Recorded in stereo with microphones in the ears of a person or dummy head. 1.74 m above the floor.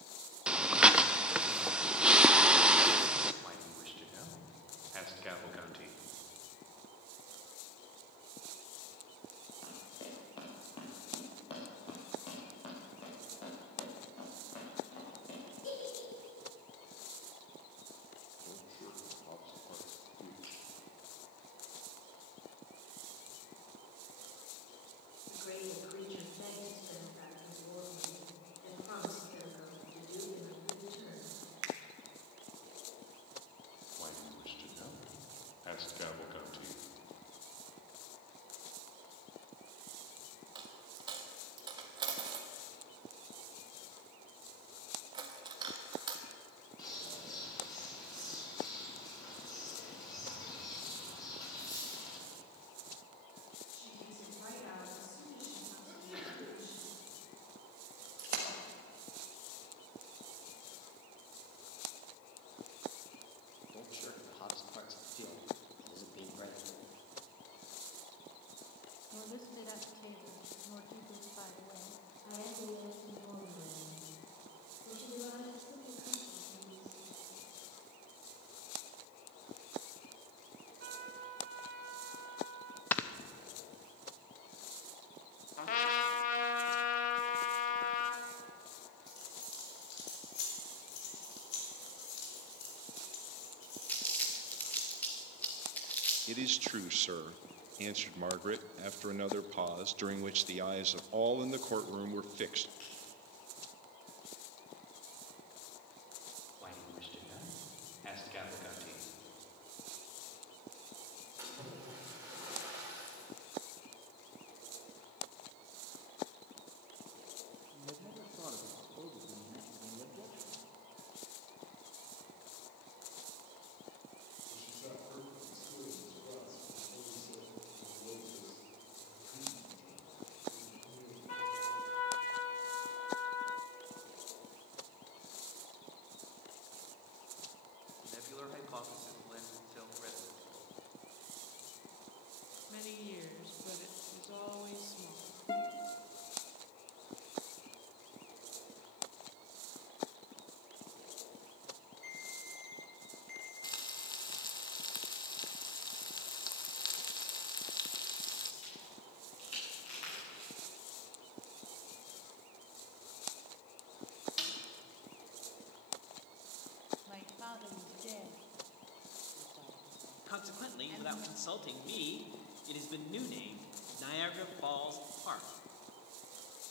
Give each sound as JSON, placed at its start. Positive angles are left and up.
{"t": 0.5, "sound": "breathing", "side_deg": -5, "distance_m": 0.7}
{"t": 3.4, "sound": "a man speaking", "side_deg": 0, "distance_m": 2.5}
{"t": 9.6, "sound": "running footsteps", "side_deg": 15, "distance_m": 2.5}
{"t": 15.6, "sound": "a giggle", "side_deg": 45, "distance_m": 3.0}
{"t": 18.4, "sound": "a man speaking", "side_deg": 40, "distance_m": 1.7}
{"t": 20.4, "sound": "a finger snap", "side_deg": 25, "distance_m": 7.5}
{"t": 25.3, "sound": "a woman speaking", "side_deg": 75, "distance_m": 5.0}
{"t": 31.6, "sound": "a finger snap", "side_deg": -80, "distance_m": 1.1}
{"t": 34.0, "sound": "a man speaking", "side_deg": 30, "distance_m": 2.5}
{"t": 40.5, "sound": "a dropped coin", "side_deg": -25, "distance_m": 1.4}
{"t": 46.8, "sound": "a bird", "side_deg": 25, "distance_m": 7.0}
{"t": 51.6, "sound": "a dropped coin", "side_deg": 20, "distance_m": 3.0}
{"t": 53.7, "sound": "a woman speaking", "side_deg": 65, "distance_m": 5.5}
{"t": 55.9, "sound": "a sneeze", "side_deg": 0, "distance_m": 4.5}
{"t": 58.2, "sound": "a splash", "side_deg": -40, "distance_m": 1.4}
{"t": 63.7, "sound": "a man speaking", "side_deg": 30, "distance_m": 2.0}
{"t": 69.1, "sound": "a woman speaking", "side_deg": 25, "distance_m": 1.2}
{"t": 72.2, "sound": "a woman speaking", "side_deg": 55, "distance_m": 3.5}
{"t": 76.1, "sound": "chewing", "side_deg": 65, "distance_m": 1.0}
{"t": 80.8, "sound": "a trumpet", "side_deg": -65, "distance_m": 3.0}
{"t": 82.9, "sound": "snoring", "side_deg": 10, "distance_m": 0.7}
{"t": 85.6, "sound": "a trumpet", "side_deg": 55, "distance_m": 1.6}
{"t": 89.1, "sound": "keys jangling", "side_deg": 75, "distance_m": 5.0}
{"t": 93.9, "sound": "crumpling", "side_deg": 10, "distance_m": 2.0}
{"t": 96.3, "sound": "a man speaking", "side_deg": -40, "distance_m": 0.5}
{"t": 102.8, "sound": "a finger snap", "side_deg": 55, "distance_m": 5.5}
{"t": 106.6, "sound": "a man speaking", "side_deg": 10, "distance_m": 4.5}
{"t": 111.4, "sound": "a splash", "side_deg": -15, "distance_m": 1.9}
{"t": 117.7, "sound": "a man speaking", "side_deg": -10, "distance_m": 0.9}
{"t": 124.5, "sound": "a man speaking", "side_deg": 65, "distance_m": 7.5}
{"t": 131.3, "sound": "a trumpet", "side_deg": 40, "distance_m": 7.5}
{"t": 138.0, "sound": "a man speaking", "side_deg": -5, "distance_m": 2.0}
{"t": 142.7, "sound": "a woman speaking", "side_deg": 65, "distance_m": 1.4}
{"t": 145.5, "sound": "a guitar", "side_deg": 30, "distance_m": 1.6}
{"t": 152.0, "sound": "a ringtone", "side_deg": 10, "distance_m": 6.5}
{"t": 153.6, "sound": "frying", "side_deg": 25, "distance_m": 0.6}
{"t": 158.6, "sound": "a crack", "side_deg": 40, "distance_m": 7.0}
{"t": 164.4, "sound": "a snare drum", "side_deg": 0, "distance_m": 3.0}
{"t": 167.1, "sound": "a man speaking", "side_deg": -5, "distance_m": 1.5}
{"t": 170.3, "sound": "a man speaking", "side_deg": 85, "distance_m": 1.3}